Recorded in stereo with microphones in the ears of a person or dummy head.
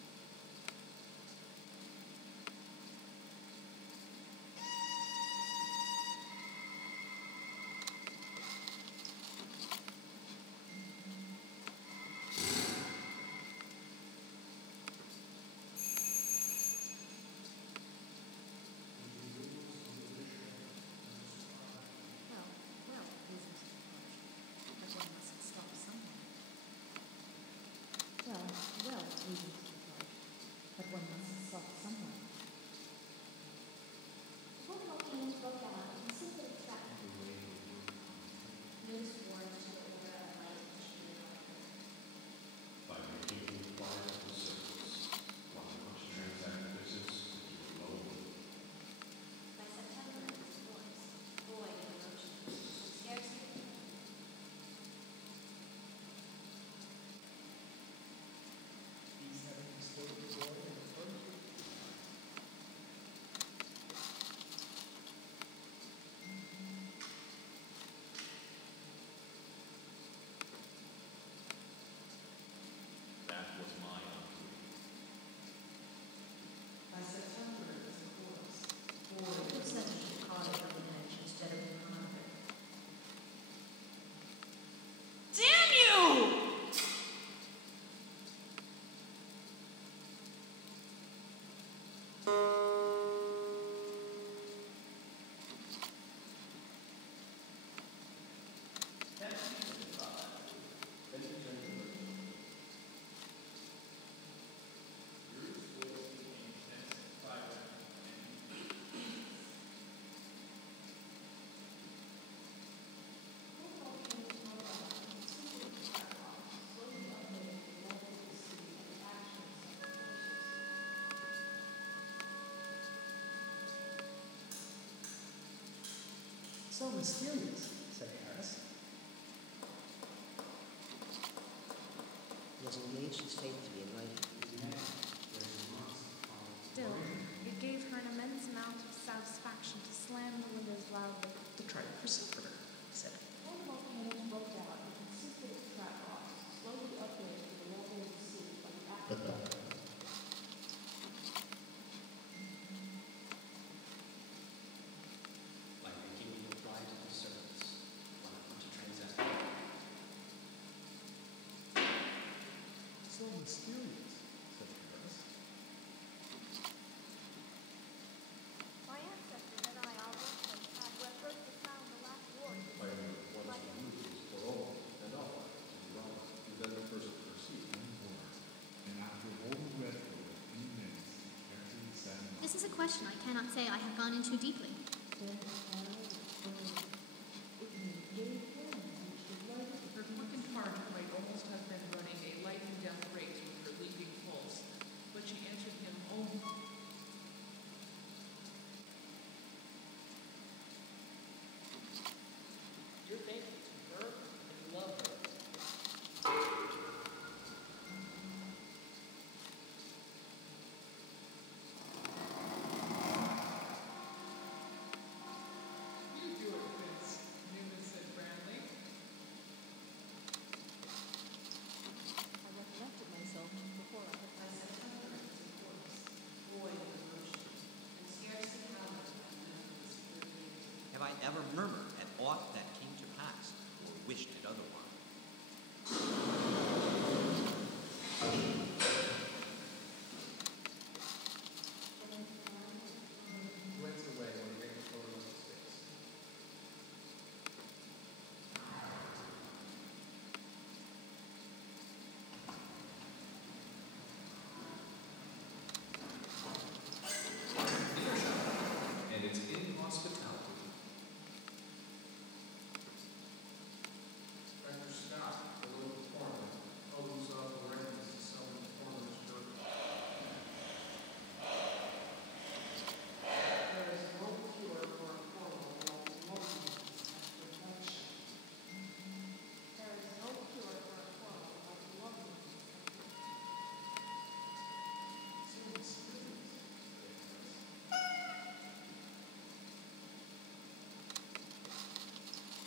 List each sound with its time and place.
4.6 s a violin: 75° left (ahead or behind), 0.5 m
6.3 s typing on a keyboard: 10° right (ahead or behind), 2.5 m
12.3 s a drill: 40° left (ahead or behind), 2 m
15.8 s a doorbell: 50° left (ahead or behind), 0.9 m
18.9 s a man speaking: 45° right (ahead or behind), 4 m
22.3 s a woman speaking: 80° right, 0.8 m
28.2 s a woman speaking: 5° right (ahead or behind), 0.8 m
34.6 s a woman speaking: 30° right (ahead or behind), 2.5 m
36.9 s a man speaking: 25° left (ahead or behind), 1.2 m
38.8 s a woman speaking: 75° right (ahead or behind), 3.5 m
42.9 s a man speaking: 35° left (ahead or behind), 2.5 m
49.6 s a woman speaking: centre (ahead or behind), 3 m
52.5 s writing: 15° left (ahead or behind), 1.6 m
59.2 s a man speaking: 40° right (ahead or behind), 1.1 m
61.5 s an explosion: 45° left (ahead or behind), 1.5 m
67.0 s a camera shutter: 70° right (ahead or behind), 1.1 m
73.2 s a man speaking: 10° left (ahead or behind), 1.6 m
76.9 s a woman speaking: 80° left, 3.5 m
79.4 s a woman speaking: 75° right (ahead or behind), 1.7 m
85.3 s a shout: 5° right (ahead or behind), 0.7 m
86.7 s a thud: 65° right (ahead or behind), 2.5 m
92.3 s a guitar: 70° right (ahead or behind), 0.5 m
99.2 s a man speaking: 15° left (ahead or behind), 2.5 m
105.2 s a man speaking: 55° right (ahead or behind), 3.5 m
108.5 s throat clearing: 40° right (ahead or behind), 0.6 m
113.5 s a woman speaking: 15° left (ahead or behind), 4 m
119.8 s a flute: 60° right (ahead or behind), 1.2 m
124.5 s cutlery clinking: 75° right (ahead or behind), 3.5 m
126.7 s a man speaking: 20° right (ahead or behind), 1.4 m
129.6 s tapping: 70° left (ahead or behind), 1.2 m
132.6 s a man speaking: centre (ahead or behind), 0.8 m
134.4 s a man speaking: 40° right (ahead or behind), 3.5 m
136.8 s a woman speaking: 55° left (ahead or behind), 0.8 m
141.6 s a woman speaking: 50° left (ahead or behind), 1.2 m
143.3 s a woman speaking: 20° right (ahead or behind), 1.3 m
149.1 s laughter: 30° left (ahead or behind), 1.2 m
155.8 s a man speaking: 50° left (ahead or behind), 2 m
159.2 s hammering: 70° left (ahead or behind), 1.9 m
163.1 s a man speaking: 75° left (ahead or behind), 0.7 m
168.8 s a woman speaking: 10° left (ahead or behind), 0.8 m
172.8 s a man speaking: 30° left (ahead or behind), 1.9 m
177.7 s a man speaking: 40° right (ahead or behind), 1.0 m
182.4 s a woman speaking: 60° left (ahead or behind), 0.6 m
185.2 s a woman speaking: 35° right (ahead or behind), 0.9 m
189.9 s a woman speaking: 65° left (ahead or behind), 1.2 m
196.4 s a violin: 75° left (ahead or behind), 0.9 m
203.0 s a man speaking: 25° left (ahead or behind), 1.3 m
206.2 s knocking: 30° right (ahead or behind), 1.4 m
211.8 s a zipper: 45° left (ahead or behind), 1.6 m
213.9 s a buzzer: 20° left (ahead or behind), 1.5 m
216.1 s a woman speaking: 70° left (ahead or behind), 1.5 m
222.4 s a woman speaking: 25° right (ahead or behind), 0.5 m
224.4 s a woman speaking: 80° right, 4 m
230.9 s a man speaking: 70° right (ahead or behind), 0.6 m
235.8 s a sliding door: 25° left (ahead or behind), 4.5 m
242.0 s a woman speaking: 45° right (ahead or behind), 3 m
243.7 s a man speaking: 5° left (ahead or behind), 1.7 m
248.5 s a whoosh: 85° right, 1.1 m
252.3 s a sliding door: centre (ahead or behind), 2 m
257.9 s a man speaking: 70° left (ahead or behind), 2.5 m
264.6 s a man speaking: 85° left, 4 m
269.5 s breathing: 40° right (ahead or behind), 1.6 m
273.7 s a woman speaking: 20° right (ahead or behind), 3.5 m
279.8 s a woman speaking: 5° right (ahead or behind), 1.4 m
283.1 s a flute: 30° left (ahead or behind), 1.9 m
285.4 s a man speaking: 80° left, 3.5 m
287.9 s a cat meowing: 65° left (ahead or behind), 0.9 m